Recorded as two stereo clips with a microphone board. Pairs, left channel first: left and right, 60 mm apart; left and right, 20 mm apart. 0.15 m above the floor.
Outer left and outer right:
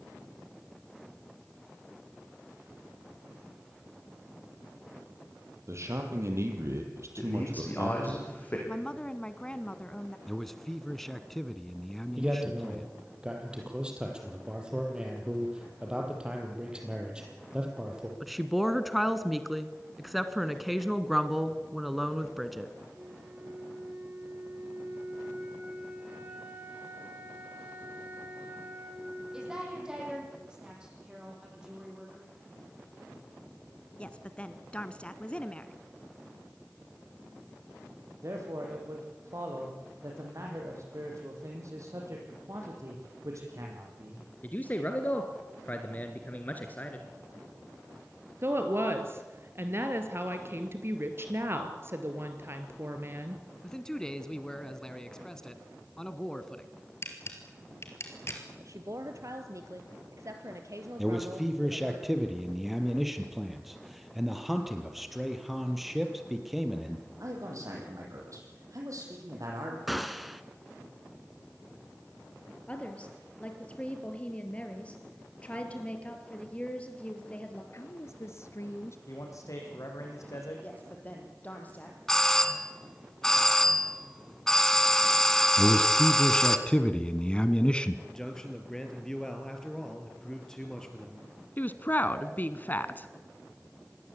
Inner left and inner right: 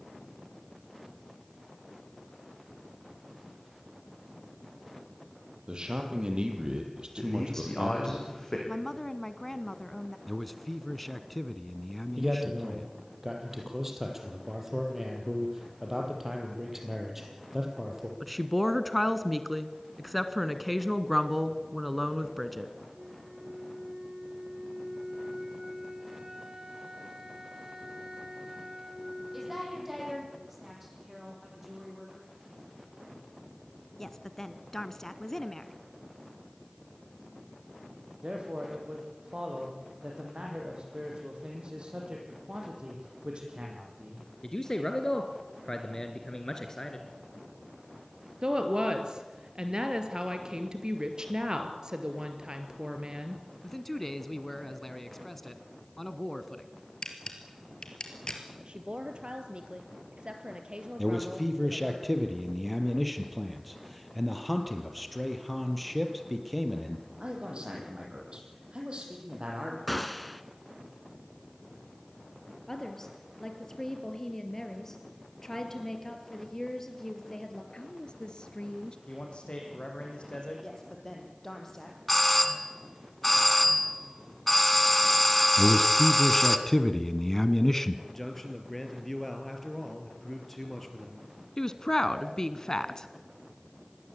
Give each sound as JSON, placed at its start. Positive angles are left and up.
{"t": 5.7, "sound": "a man speaking", "side_deg": -55, "distance_m": 4.5}
{"t": 7.2, "sound": "a man speaking", "side_deg": 25, "distance_m": 8.5}
{"t": 8.7, "sound": "a woman speaking", "side_deg": 15, "distance_m": 1.0}
{"t": 10.3, "sound": "a man speaking", "side_deg": 0, "distance_m": 1.2}
{"t": 12.2, "sound": "a man speaking", "side_deg": -20, "distance_m": 5.0}
{"t": 18.2, "sound": "a woman speaking", "side_deg": -5, "distance_m": 1.5}
{"t": 22.9, "sound": "a flute", "side_deg": -30, "distance_m": 3.0}
{"t": 29.3, "sound": "a woman speaking", "side_deg": -10, "distance_m": 8.5}
{"t": 34.0, "sound": "a woman speaking", "side_deg": 20, "distance_m": 1.3}
{"t": 38.2, "sound": "a man speaking", "side_deg": -65, "distance_m": 7.5}
{"t": 44.4, "sound": "a man speaking", "side_deg": 30, "distance_m": 2.0}
{"t": 48.4, "sound": "a woman speaking", "side_deg": -50, "distance_m": 3.0}
{"t": 53.6, "sound": "a man speaking", "side_deg": 10, "distance_m": 1.5}
{"t": 57.0, "sound": "a camera shutter", "side_deg": 45, "distance_m": 3.5}
{"t": 58.6, "sound": "a woman speaking", "side_deg": -65, "distance_m": 3.0}
{"t": 61.0, "sound": "a man speaking", "side_deg": 0, "distance_m": 3.0}
{"t": 67.2, "sound": "a man speaking", "side_deg": -65, "distance_m": 6.5}
{"t": 69.9, "sound": "a gunshot", "side_deg": 0, "distance_m": 1.0}
{"t": 72.7, "sound": "a woman speaking", "side_deg": 25, "distance_m": 4.0}
{"t": 77.7, "sound": "a woman speaking", "side_deg": 55, "distance_m": 2.5}
{"t": 79.1, "sound": "a man speaking", "side_deg": 75, "distance_m": 6.0}
{"t": 80.6, "sound": "a woman speaking", "side_deg": 25, "distance_m": 5.0}
{"t": 82.1, "sound": "a doorbell", "side_deg": 10, "distance_m": 1.5}
{"t": 85.6, "sound": "a man speaking", "side_deg": 15, "distance_m": 1.3}
{"t": 88.1, "sound": "a man speaking", "side_deg": 15, "distance_m": 4.0}
{"t": 91.6, "sound": "a woman speaking", "side_deg": 35, "distance_m": 1.2}